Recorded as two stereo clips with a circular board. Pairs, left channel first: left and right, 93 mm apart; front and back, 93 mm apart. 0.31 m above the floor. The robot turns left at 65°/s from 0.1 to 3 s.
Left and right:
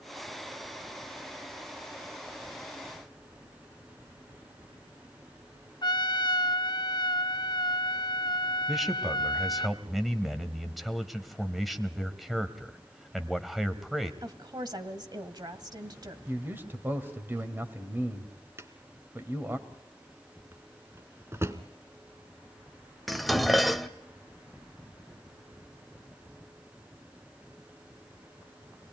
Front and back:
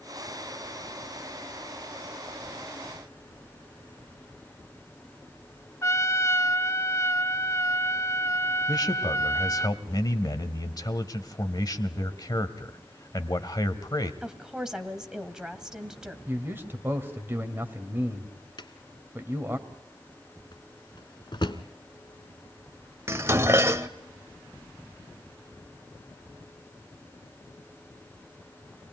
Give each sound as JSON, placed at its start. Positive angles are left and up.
{"t": 5.8, "sound": "a trumpet", "azimuth_deg": 60, "distance_m": 0.8}
{"t": 8.7, "sound": "a man speaking", "azimuth_deg": 0, "distance_m": 1.3}
{"t": 14.2, "sound": "a woman speaking", "azimuth_deg": -100, "distance_m": 1.8}
{"t": 16.3, "sound": "a man speaking", "azimuth_deg": -135, "distance_m": 1.8}
{"t": 18.6, "sound": "a drawer", "azimuth_deg": -30, "distance_m": 1.4}
{"t": 23.1, "sound": "dishes clattering", "azimuth_deg": 180, "distance_m": 0.8}